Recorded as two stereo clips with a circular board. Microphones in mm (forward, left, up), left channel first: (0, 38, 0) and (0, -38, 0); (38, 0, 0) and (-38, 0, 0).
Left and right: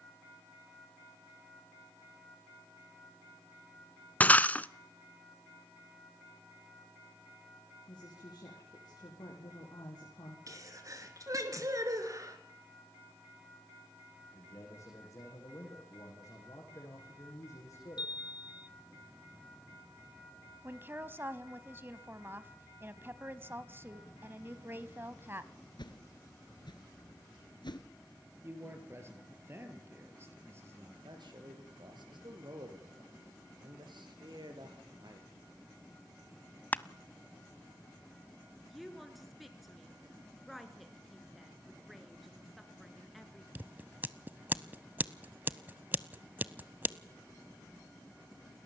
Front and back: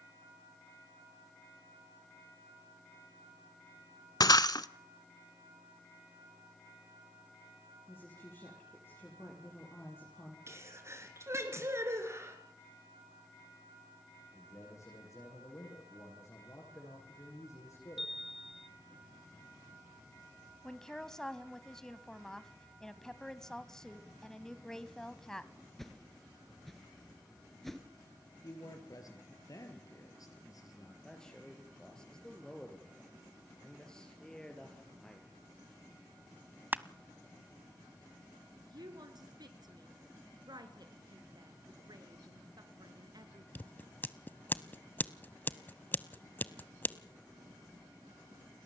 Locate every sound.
4.2 s breaking glass: 20° left, 0.7 m
7.9 s a woman speaking: 60° left, 5.5 m
10.5 s a sneeze: 130° right, 3.5 m
14.2 s a man speaking: 40° left, 9 m
18.0 s a chime: 95° left, 0.9 m
20.6 s a woman speaking: 75° right, 1.3 m
25.8 s a whoosh: 85° left, 1.8 m
28.4 s a man speaking: 35° right, 5 m
31.0 s a man speaking: 80° right, 4.5 m
36.7 s crushing: 135° left, 0.6 m
38.6 s a woman speaking: straight behind, 2.5 m
43.5 s scissors: 40° right, 0.8 m